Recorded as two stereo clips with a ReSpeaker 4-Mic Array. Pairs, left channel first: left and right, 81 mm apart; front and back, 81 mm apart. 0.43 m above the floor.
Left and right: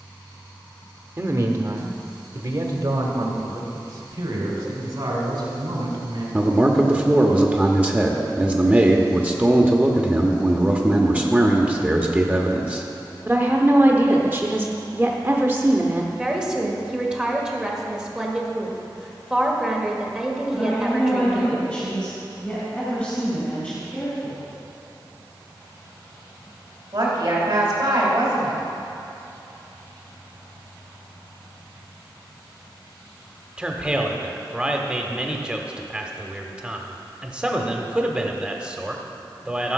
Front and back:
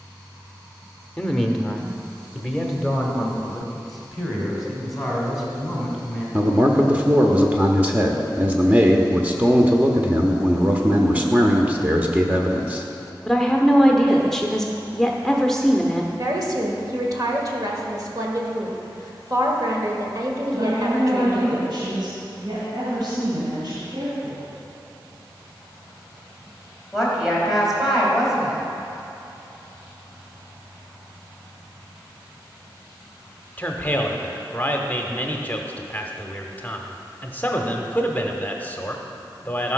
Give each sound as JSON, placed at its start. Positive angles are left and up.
{"t": 1.2, "sound": "a man speaking", "azimuth_deg": -75, "distance_m": 0.9}
{"t": 6.3, "sound": "a man speaking", "azimuth_deg": -135, "distance_m": 0.8}
{"t": 13.2, "sound": "a woman speaking", "azimuth_deg": -80, "distance_m": 0.8}
{"t": 16.1, "sound": "a woman speaking", "azimuth_deg": -165, "distance_m": 1.6}
{"t": 20.5, "sound": "a woman speaking", "azimuth_deg": 170, "distance_m": 2.5}
{"t": 26.9, "sound": "a woman speaking", "azimuth_deg": -95, "distance_m": 3.0}
{"t": 33.6, "sound": "a man speaking", "azimuth_deg": -25, "distance_m": 0.9}